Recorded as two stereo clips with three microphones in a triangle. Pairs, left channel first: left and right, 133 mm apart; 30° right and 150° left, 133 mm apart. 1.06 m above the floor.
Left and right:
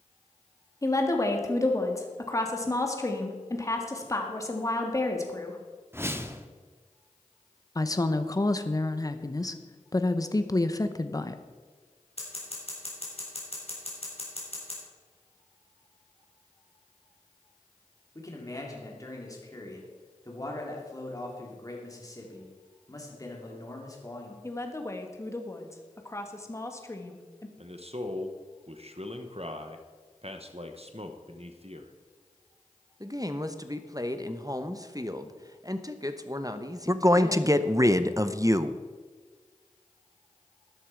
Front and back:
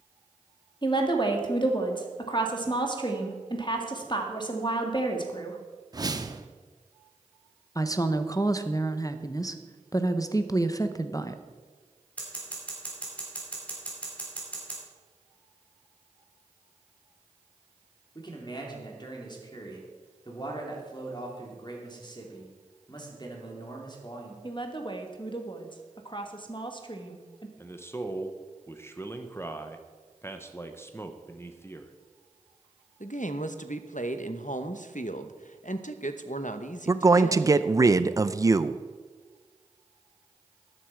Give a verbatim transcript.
He led the way through the woods, across a small stream, and past a spot where some wild berries grew. I saw no cause for their unhappiness, but I was deeply affected by it. We can imagine that during this period, the water that flowed all through the great Mississippi must have been of enormous volume. He led the way through the woods, across a small stream, and, and his soul, with shrilling cry, passed like smoke beneath the earth. The game was to be played in Holmes Field, and tickets were not easy. We're going to get rid of you.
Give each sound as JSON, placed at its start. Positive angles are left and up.
{"t": 0.8, "sound": "a woman speaking", "azimuth_deg": 25, "distance_m": 1.7}
{"t": 5.9, "sound": "a whoosh", "azimuth_deg": -155, "distance_m": 0.7}
{"t": 7.8, "sound": "a woman speaking", "azimuth_deg": 30, "distance_m": 0.8}
{"t": 12.2, "sound": "scissors", "azimuth_deg": 50, "distance_m": 4.0}
{"t": 18.1, "sound": "a man speaking", "azimuth_deg": 25, "distance_m": 2.5}
{"t": 24.4, "sound": "a woman speaking", "azimuth_deg": 20, "distance_m": 1.4}
{"t": 27.6, "sound": "a man speaking", "azimuth_deg": -95, "distance_m": 0.9}
{"t": 33.0, "sound": "a woman speaking", "azimuth_deg": -30, "distance_m": 0.9}
{"t": 36.9, "sound": "a man speaking", "azimuth_deg": -150, "distance_m": 0.5}